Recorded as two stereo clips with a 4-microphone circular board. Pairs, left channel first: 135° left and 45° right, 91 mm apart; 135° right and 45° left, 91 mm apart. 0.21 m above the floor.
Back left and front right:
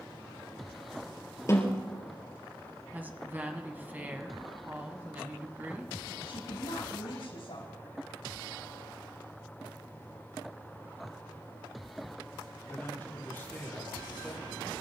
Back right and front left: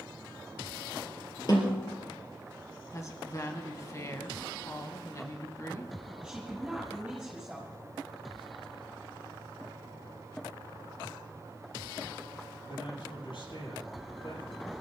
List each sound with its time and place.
1.5 s a snare drum: 170° right, 4.5 m
2.9 s a woman speaking: 105° right, 1.8 m
6.2 s a woman speaking: 125° left, 5.5 m
12.7 s a man speaking: 155° right, 6.5 m